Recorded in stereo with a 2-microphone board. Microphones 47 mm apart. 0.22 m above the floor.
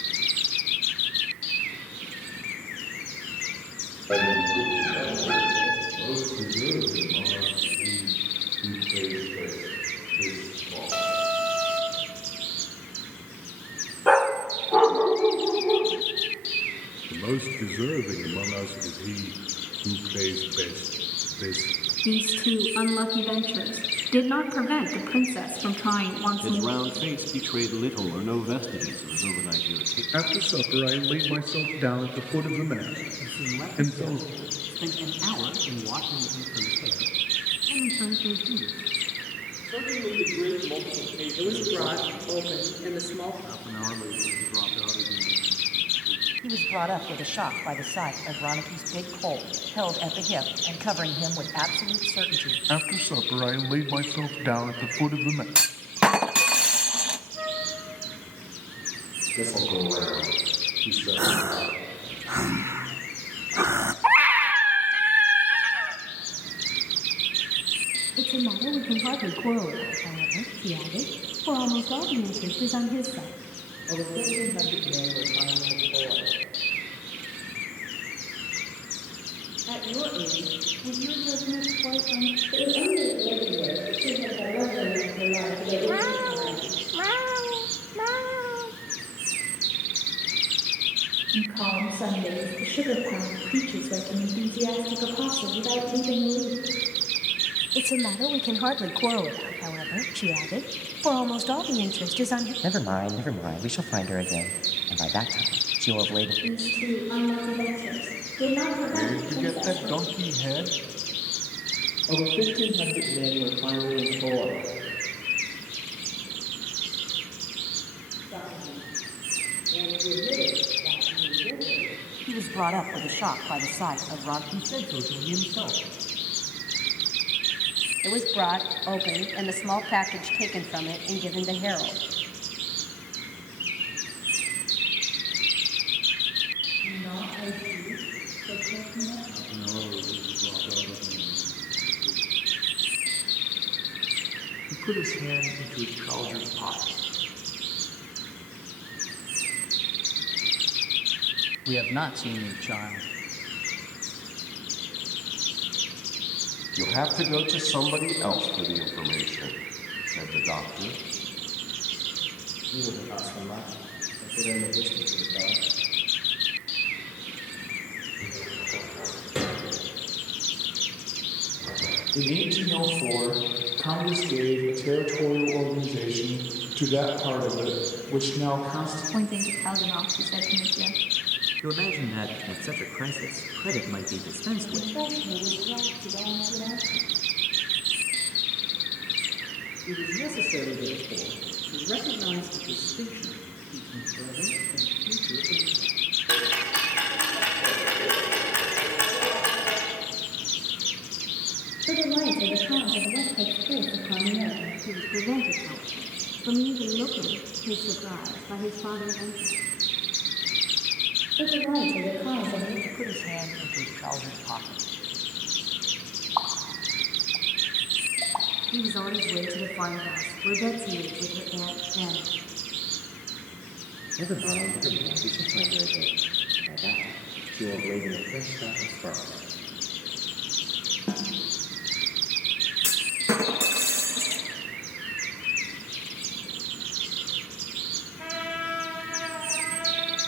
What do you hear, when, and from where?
4.1 s a scream: 20° left (ahead or behind), 10 m; by 5.8 s 30° left (ahead or behind), 9 m
5.9 s a man speaking: 80° left, 9 m
10.9 s an alarm: 15° right (ahead or behind), 1.6 m
14.1 s a dog barking: centre (ahead or behind), 0.8 m
17.1 s a man speaking: 35° right (ahead or behind), 2.5 m
22.1 s a woman speaking: 35° left (ahead or behind), 2.5 m
26.4 s a man speaking: 35° right (ahead or behind), 1.7 m
30.1 s a man speaking: 20° right (ahead or behind), 3 m
33.2 s a man speaking: 30° right (ahead or behind), 2.5 m
39.6 s a man speaking: 20° right (ahead or behind), 6 m
41.4 s a woman speaking: 10° right (ahead or behind), 4 m
43.4 s a man speaking: 40° left (ahead or behind), 2 m
46.4 s a man speaking: 20° right (ahead or behind), 1.4 m
52.7 s a man speaking: 30° right (ahead or behind), 1.1 m
55.5 s a clunk: 15° right (ahead or behind), 0.7 m
57.4 s a flute: 25° right (ahead or behind), 5 m
59.4 s a man speaking: 70° left (ahead or behind), 6.5 m
61.2 s a gasp: 65° right (ahead or behind), 0.6 m
64.0 s a scream: 35° right (ahead or behind), 1.5 m
68.2 s a woman speaking: 45° left (ahead or behind), 1.5 m
73.9 s a woman speaking: 5° right (ahead or behind), 9 m
79.7 s a woman speaking: 15° left (ahead or behind), 5.5 m
82.5 s a woman speaking: 55° left (ahead or behind), 10 m
85.8 s a cat meowing: 75° right (ahead or behind), 1.2 m
91.3 s a woman speaking: 35° left (ahead or behind), 6 m
97.8 s a woman speaking: centre (ahead or behind), 1.1 m
102.6 s a man speaking: 20° left (ahead or behind), 1.0 m
106.4 s a woman speaking: 65° left (ahead or behind), 9 m
108.9 s a man speaking: 25° left (ahead or behind), 1.7 m
112.1 s a woman speaking: 25° left (ahead or behind), 6.5 m
118.3 s a man speaking: 40° left (ahead or behind), 6.5 m
122.3 s a man speaking: 45° right (ahead or behind), 1.6 m
124.5 s a man speaking: 35° left (ahead or behind), 1.9 m
128.0 s a woman speaking: 20° left (ahead or behind), 1.3 m
133.2 s a bird: 60° right (ahead or behind), 2.5 m
136.8 s a woman speaking: 70° left (ahead or behind), 4.5 m
139.3 s a man speaking: 65° left (ahead or behind), 3 m
144.7 s a man speaking: 20° left (ahead or behind), 3 m
151.7 s a man speaking: 15° right (ahead or behind), 1.0 m
156.8 s a man speaking: 10° left (ahead or behind), 1.9 m
162.7 s a man speaking: 70° left (ahead or behind), 7 m
168.2 s a cupboard door: 10° right (ahead or behind), 3.5 m
172.2 s a man speaking: 5° left (ahead or behind), 8.5 m
179.1 s a woman speaking: centre (ahead or behind), 1.7 m
181.6 s a man speaking: 50° right (ahead or behind), 2 m
184.6 s a woman speaking: 50° left (ahead or behind), 6 m
189.9 s a man speaking: 55° left (ahead or behind), 5 m
196.3 s ticking: 50° left (ahead or behind), 8.5 m
201.9 s a woman speaking: 30° left (ahead or behind), 5.5 m
204.9 s a woman speaking: 10° right (ahead or behind), 2 m
211.4 s a woman speaking: 55° left (ahead or behind), 7 m
212.8 s a man speaking: 25° left (ahead or behind), 1.8 m
216.4 s a pop: 30° right (ahead or behind), 1.7 m
218.7 s a woman speaking: 55° left (ahead or behind), 2.5 m
224.2 s a man speaking: 30° right (ahead or behind), 3.5 m
231.1 s a snare drum: 20° left (ahead or behind), 4.5 m
232.8 s a clunk: 65° right (ahead or behind), 2.5 m
238.2 s a trumpet: 15° right (ahead or behind), 5 m